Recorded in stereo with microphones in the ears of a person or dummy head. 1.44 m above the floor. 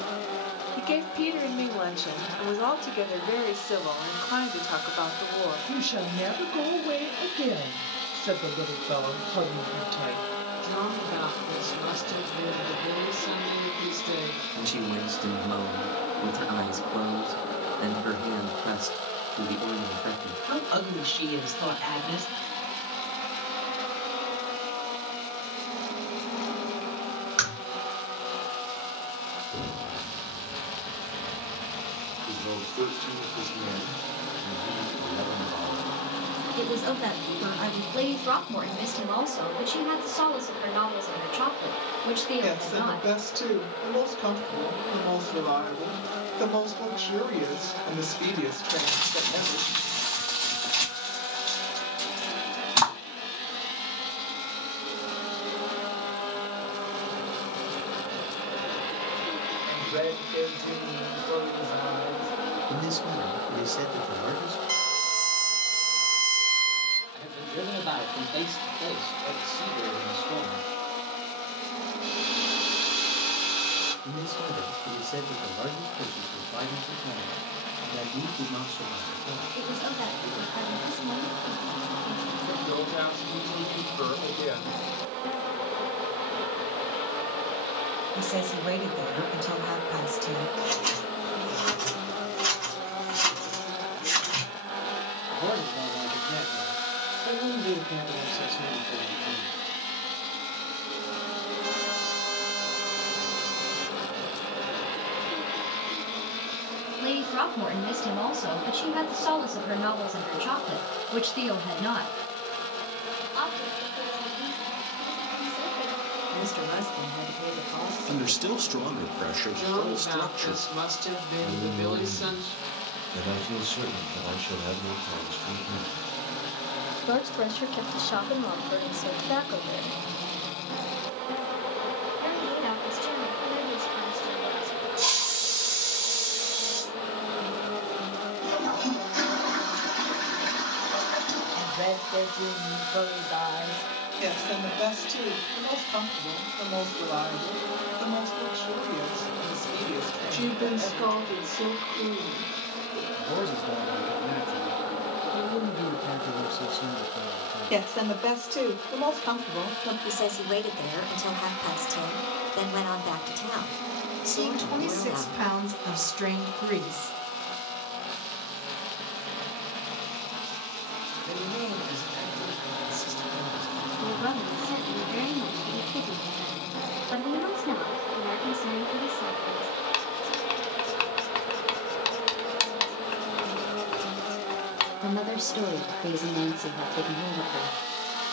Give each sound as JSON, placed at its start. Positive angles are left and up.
{"t": 0.8, "sound": "a woman speaking", "side_deg": 70, "distance_m": 0.5}
{"t": 5.7, "sound": "a woman speaking", "side_deg": -50, "distance_m": 0.8}
{"t": 10.6, "sound": "a woman speaking", "side_deg": -70, "distance_m": 0.7}
{"t": 14.6, "sound": "a man speaking", "side_deg": -70, "distance_m": 0.7}
{"t": 20.5, "sound": "a woman speaking", "side_deg": -65, "distance_m": 1.8}
{"t": 27.4, "sound": "a crack", "side_deg": -50, "distance_m": 1.9}
{"t": 29.5, "sound": "an explosion", "side_deg": 0, "distance_m": 1.4}
{"t": 32.3, "sound": "a man speaking", "side_deg": -35, "distance_m": 1.0}
{"t": 36.6, "sound": "a woman speaking", "side_deg": -65, "distance_m": 0.6}
{"t": 37.9, "sound": "a woman speaking", "side_deg": -35, "distance_m": 1.1}
{"t": 42.4, "sound": "a woman speaking", "side_deg": -70, "distance_m": 1.3}
{"t": 48.7, "sound": "crumpling", "side_deg": -20, "distance_m": 1.2}
{"t": 59.6, "sound": "a woman speaking", "side_deg": -45, "distance_m": 1.0}
{"t": 62.7, "sound": "a man speaking", "side_deg": -60, "distance_m": 0.8}
{"t": 64.7, "sound": "a violin", "side_deg": -75, "distance_m": 1.0}
{"t": 67.1, "sound": "a man speaking", "side_deg": -20, "distance_m": 1.0}
{"t": 72.0, "sound": "a hair dryer", "side_deg": -25, "distance_m": 0.8}
{"t": 74.0, "sound": "a man speaking", "side_deg": -80, "distance_m": 0.8}
{"t": 79.5, "sound": "a woman speaking", "side_deg": -80, "distance_m": 0.6}
{"t": 82.5, "sound": "a woman speaking", "side_deg": 70, "distance_m": 0.5}
{"t": 88.2, "sound": "a woman speaking", "side_deg": -15, "distance_m": 0.7}
{"t": 90.6, "sound": "scissors", "side_deg": -50, "distance_m": 0.9}
{"t": 95.3, "sound": "a man speaking", "side_deg": -30, "distance_m": 0.9}
{"t": 101.6, "sound": "a trumpet", "side_deg": -65, "distance_m": 1.1}
{"t": 107.0, "sound": "a woman speaking", "side_deg": -5, "distance_m": 1.5}
{"t": 113.3, "sound": "a woman speaking", "side_deg": -15, "distance_m": 1.1}
{"t": 116.3, "sound": "a woman speaking", "side_deg": -80, "distance_m": 0.9}
{"t": 118.1, "sound": "a man speaking", "side_deg": -35, "distance_m": 0.5}
{"t": 119.5, "sound": "a woman speaking", "side_deg": -60, "distance_m": 1.5}
{"t": 121.4, "sound": "a man speaking", "side_deg": -25, "distance_m": 0.8}
{"t": 127.1, "sound": "a woman speaking", "side_deg": 75, "distance_m": 0.5}
{"t": 132.2, "sound": "a woman speaking", "side_deg": -45, "distance_m": 1.0}
{"t": 135.0, "sound": "a hiss", "side_deg": -65, "distance_m": 1.7}
{"t": 138.4, "sound": "a toilet flushing", "side_deg": -65, "distance_m": 1.6}
{"t": 141.5, "sound": "a woman speaking", "side_deg": -30, "distance_m": 0.9}
{"t": 144.2, "sound": "a woman speaking", "side_deg": -55, "distance_m": 1.6}
{"t": 150.3, "sound": "a woman speaking", "side_deg": -55, "distance_m": 1.1}
{"t": 153.2, "sound": "a man speaking", "side_deg": 55, "distance_m": 0.5}
{"t": 157.7, "sound": "a woman speaking", "side_deg": -10, "distance_m": 0.8}
{"t": 160.0, "sound": "a woman speaking", "side_deg": 60, "distance_m": 0.6}
{"t": 164.4, "sound": "a woman speaking", "side_deg": -60, "distance_m": 1.8}
{"t": 171.2, "sound": "a man speaking", "side_deg": -70, "distance_m": 1.5}
{"t": 174.0, "sound": "a woman speaking", "side_deg": -5, "distance_m": 0.5}
{"t": 179.9, "sound": "writing", "side_deg": 75, "distance_m": 0.6}
{"t": 185.0, "sound": "a woman speaking", "side_deg": -15, "distance_m": 0.8}